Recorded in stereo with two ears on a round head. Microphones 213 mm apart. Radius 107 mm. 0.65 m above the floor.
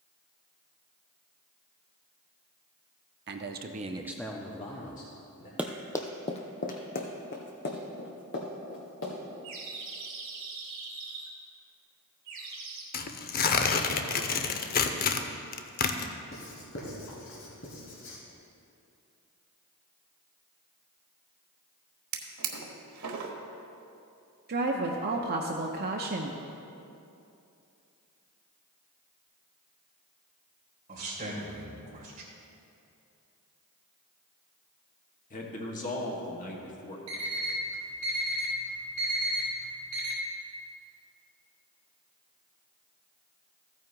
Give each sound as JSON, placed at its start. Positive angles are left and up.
{"t": 3.3, "sound": "a man speaking", "side_deg": -45, "distance_m": 0.8}
{"t": 5.6, "sound": "running footsteps", "side_deg": -5, "distance_m": 0.8}
{"t": 9.4, "sound": "a bird", "side_deg": -55, "distance_m": 2.0}
{"t": 12.9, "sound": "tearing paper", "side_deg": 35, "distance_m": 0.5}
{"t": 16.3, "sound": "writing", "side_deg": 55, "distance_m": 2.5}
{"t": 22.1, "sound": "a drawer", "side_deg": -85, "distance_m": 1.1}
{"t": 24.5, "sound": "a woman speaking", "side_deg": -40, "distance_m": 0.6}
{"t": 30.9, "sound": "a man speaking", "side_deg": -35, "distance_m": 2.5}
{"t": 35.3, "sound": "a man speaking", "side_deg": 35, "distance_m": 1.4}
{"t": 37.1, "sound": "an alarm clock", "side_deg": -75, "distance_m": 3.5}